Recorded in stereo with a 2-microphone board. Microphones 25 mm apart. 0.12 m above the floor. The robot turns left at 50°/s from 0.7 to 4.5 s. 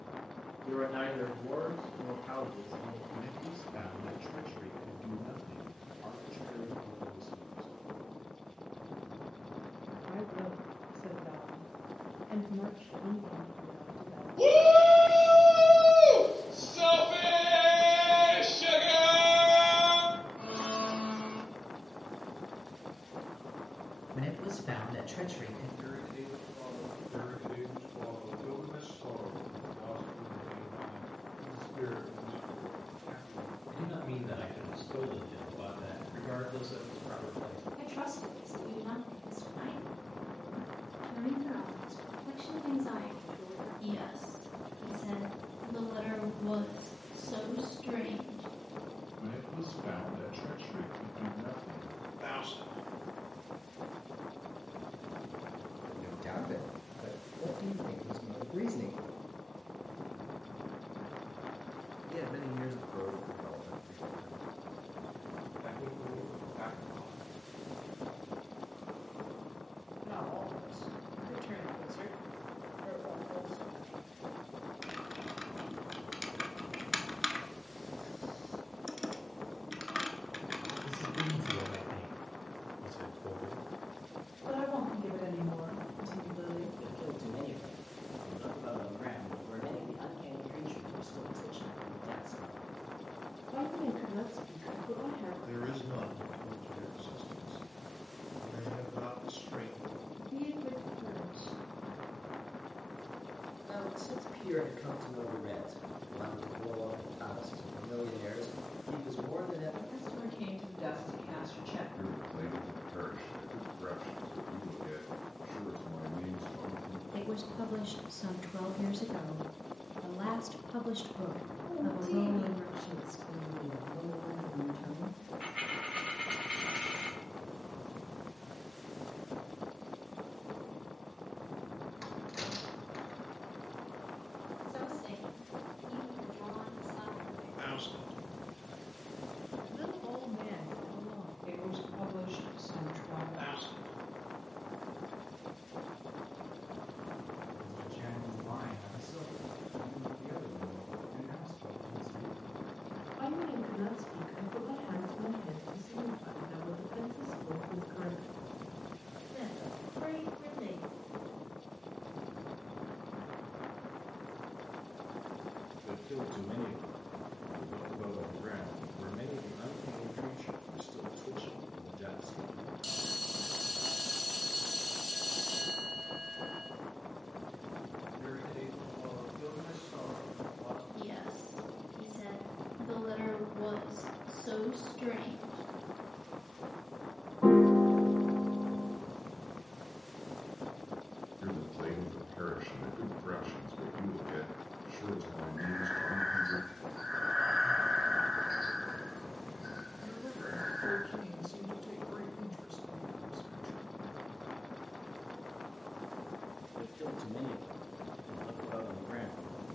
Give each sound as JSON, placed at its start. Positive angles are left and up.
{"t": 0.6, "sound": "a man speaking", "azimuth_deg": 160, "distance_m": 2.5}
{"t": 3.1, "sound": "a man speaking", "azimuth_deg": 85, "distance_m": 2.5}
{"t": 10.1, "sound": "a woman speaking", "side_deg": -40, "distance_m": 1.9}
{"t": 14.4, "sound": "a shout", "side_deg": -20, "distance_m": 3.0}
{"t": 20.4, "sound": "a blender", "side_deg": -75, "distance_m": 1.8}
{"t": 24.1, "sound": "a man speaking", "side_deg": 20, "distance_m": 1.5}
{"t": 25.8, "sound": "a man speaking", "side_deg": -15, "distance_m": 1.6}
{"t": 27.1, "sound": "a man speaking", "side_deg": -50, "distance_m": 3.5}
{"t": 33.7, "sound": "a man speaking", "side_deg": -40, "distance_m": 2.5}
{"t": 37.8, "sound": "a woman speaking", "side_deg": -10, "distance_m": 4.0}
{"t": 43.8, "sound": "a woman speaking", "side_deg": -60, "distance_m": 3.0}
{"t": 49.2, "sound": "a man speaking", "side_deg": -50, "distance_m": 3.0}
{"t": 52.2, "sound": "a man speaking", "side_deg": -20, "distance_m": 3.0}
{"t": 55.9, "sound": "a man speaking", "side_deg": -30, "distance_m": 1.9}
{"t": 62.1, "sound": "a man speaking", "side_deg": -10, "distance_m": 1.1}
{"t": 65.6, "sound": "a man speaking", "side_deg": -45, "distance_m": 2.0}
{"t": 70.0, "sound": "a woman speaking", "side_deg": 15, "distance_m": 2.5}
{"t": 74.8, "sound": "typing on a keyboard", "side_deg": 0, "distance_m": 0.6}
{"t": 80.8, "sound": "a man speaking", "side_deg": 25, "distance_m": 1.2}
{"t": 84.5, "sound": "a woman speaking", "side_deg": -50, "distance_m": 3.5}
{"t": 86.8, "sound": "a man speaking", "side_deg": -20, "distance_m": 3.0}
{"t": 93.5, "sound": "a woman speaking", "side_deg": -30, "distance_m": 3.0}
{"t": 95.4, "sound": "a man speaking", "side_deg": -20, "distance_m": 1.8}
{"t": 100.2, "sound": "a woman speaking", "side_deg": -45, "distance_m": 2.5}
{"t": 103.7, "sound": "a man speaking", "side_deg": 15, "distance_m": 1.9}
{"t": 109.8, "sound": "a woman speaking", "side_deg": -10, "distance_m": 3.0}
{"t": 112.0, "sound": "a man speaking", "side_deg": -30, "distance_m": 3.5}
{"t": 117.1, "sound": "a woman speaking", "side_deg": -15, "distance_m": 1.3}
{"t": 121.7, "sound": "a woman speaking", "side_deg": 10, "distance_m": 1.8}
{"t": 125.4, "sound": "a dropped coin", "side_deg": -50, "distance_m": 1.9}
{"t": 132.0, "sound": "a crack", "side_deg": -20, "distance_m": 1.3}
{"t": 134.7, "sound": "a woman speaking", "side_deg": 0, "distance_m": 3.0}
{"t": 137.6, "sound": "a man speaking", "side_deg": -10, "distance_m": 1.5}
{"t": 139.6, "sound": "a woman speaking", "side_deg": -35, "distance_m": 1.2}
{"t": 141.4, "sound": "a woman speaking", "side_deg": -20, "distance_m": 3.5}
{"t": 143.4, "sound": "a man speaking", "side_deg": -70, "distance_m": 3.0}
{"t": 147.6, "sound": "a man speaking", "side_deg": -40, "distance_m": 4.5}
{"t": 153.2, "sound": "a woman speaking", "side_deg": 5, "distance_m": 1.5}
{"t": 159.3, "sound": "a woman speaking", "side_deg": -5, "distance_m": 4.0}
{"t": 165.8, "sound": "a man speaking", "side_deg": -35, "distance_m": 1.5}
{"t": 172.8, "sound": "a bell", "side_deg": -25, "distance_m": 0.8}
{"t": 178.2, "sound": "a man speaking", "side_deg": -35, "distance_m": 2.0}
{"t": 180.9, "sound": "a woman speaking", "side_deg": 35, "distance_m": 1.3}
{"t": 187.4, "sound": "a piano", "side_deg": -75, "distance_m": 1.3}
{"t": 191.4, "sound": "a man speaking", "side_deg": 10, "distance_m": 1.5}
{"t": 195.6, "sound": "breathing", "side_deg": -40, "distance_m": 1.0}
{"t": 200.0, "sound": "a woman speaking", "side_deg": -5, "distance_m": 1.3}
{"t": 206.8, "sound": "a man speaking", "side_deg": 0, "distance_m": 1.3}